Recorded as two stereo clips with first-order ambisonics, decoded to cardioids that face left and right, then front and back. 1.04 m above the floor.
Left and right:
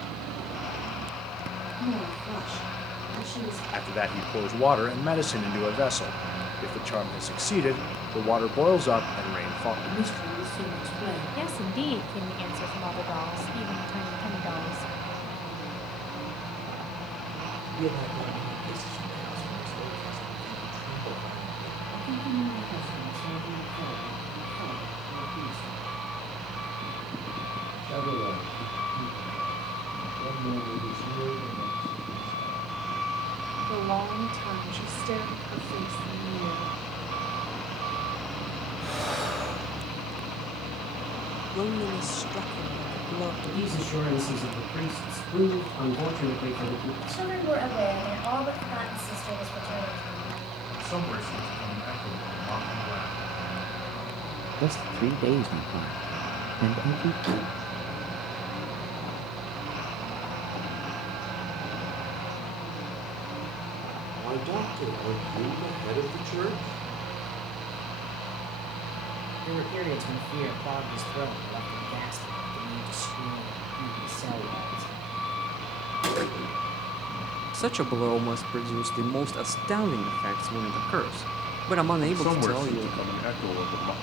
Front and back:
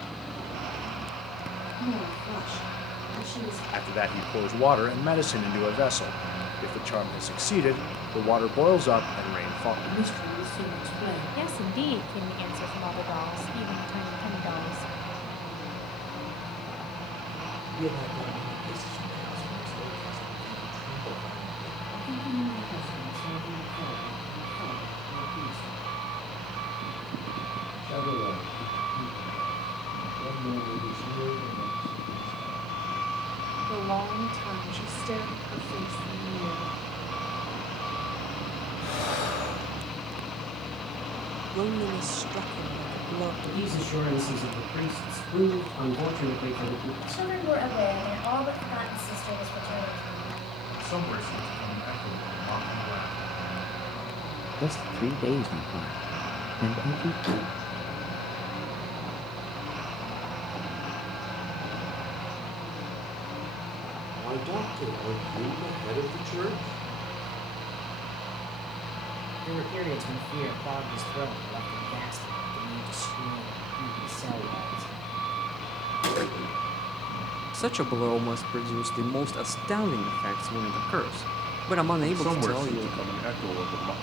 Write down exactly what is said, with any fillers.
After that, he pours water and medicine into a vessel. If the charm has succeeded, the water boils up and rain falls. Yes, indeed, came the answer from all the dolls, even the tiny penny dolls. For a long time, she stared at her face in the mirror. Loneliness struck him like a blow. These assurances of the priests proved, unfortunately for the group. Children were aware that all but forgotten sister was returned. Somewhere seemed to come an echo of a mocking laugh. Just three days went by, and every My doctor, are you the head of the church? There were periods when fear clogged his throat and left him gasping with the need to scream through the cell walls. Such a blow must produce the most astounding effects when it occurs, but I'm unable Somewhere to tell you. Somewhere seems to come an echo of the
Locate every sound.
1.8 s a woman speaking: 10° left, 6.5 m
3.7 s a man speaking: 20° left, 0.8 m
9.8 s a woman speaking: 15° left, 3 m
11.3 s a woman speaking: 20° left, 0.9 m
17.6 s a man speaking: 90° right, 5 m
21.9 s a woman speaking: 75° right, 3 m
27.8 s a man speaking: 45° right, 4.5 m
33.7 s a woman speaking: 85° right, 2 m
38.8 s breathing: 5° right, 3 m
41.5 s a woman speaking: 150° left, 0.8 m
43.4 s a man speaking: 15° left, 6.5 m
47.0 s a woman speaking: 20° right, 5 m
50.7 s a man speaking: straight ahead, 8 m
54.6 s a man speaking: 75° right, 0.6 m
57.2 s a door slam: 50° right, 6 m
64.2 s a man speaking: 95° right, 3 m
69.4 s a man speaking: 90° right, 4.5 m
76.0 s a gunshot: 25° right, 7.5 m
77.5 s a man speaking: 80° right, 0.6 m
82.0 s a man speaking: 100° left, 1.4 m